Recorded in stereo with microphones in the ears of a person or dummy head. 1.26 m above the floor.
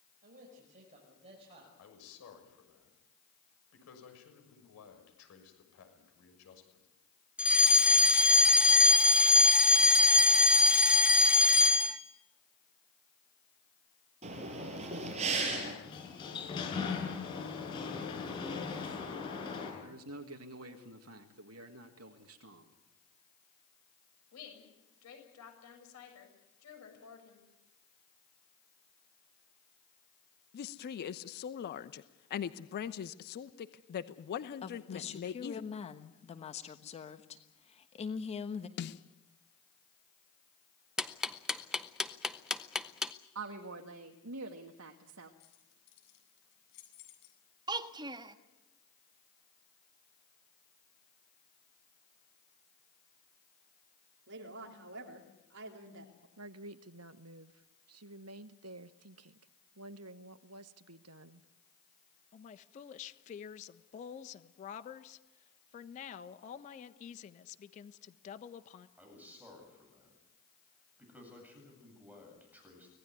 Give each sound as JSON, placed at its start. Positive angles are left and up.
{"t": 0.2, "sound": "a man speaking", "side_deg": -50, "distance_m": 5.0}
{"t": 1.8, "sound": "a man speaking", "side_deg": 85, "distance_m": 6.5}
{"t": 7.4, "sound": "a fire alarm", "side_deg": -5, "distance_m": 0.9}
{"t": 14.2, "sound": "breathing", "side_deg": -40, "distance_m": 4.5}
{"t": 15.8, "sound": "a sliding door", "side_deg": 25, "distance_m": 6.5}
{"t": 19.8, "sound": "a man speaking", "side_deg": -70, "distance_m": 2.0}
{"t": 24.3, "sound": "a woman speaking", "side_deg": 80, "distance_m": 7.5}
{"t": 30.5, "sound": "a woman speaking", "side_deg": 55, "distance_m": 0.9}
{"t": 34.6, "sound": "a woman speaking", "side_deg": 35, "distance_m": 1.4}
{"t": 38.8, "sound": "a snare drum", "side_deg": 55, "distance_m": 0.9}
{"t": 41.0, "sound": "ticking", "side_deg": 0, "distance_m": 0.6}
{"t": 43.4, "sound": "a woman speaking", "side_deg": -70, "distance_m": 1.4}
{"t": 45.4, "sound": "keys jangling", "side_deg": 70, "distance_m": 8.5}
{"t": 47.7, "sound": "a child speaking", "side_deg": -25, "distance_m": 1.5}
{"t": 54.3, "sound": "a woman speaking", "side_deg": -70, "distance_m": 3.5}
{"t": 56.4, "sound": "a woman speaking", "side_deg": -75, "distance_m": 1.1}
{"t": 62.3, "sound": "a woman speaking", "side_deg": 35, "distance_m": 1.3}
{"t": 69.0, "sound": "a man speaking", "side_deg": -10, "distance_m": 8.5}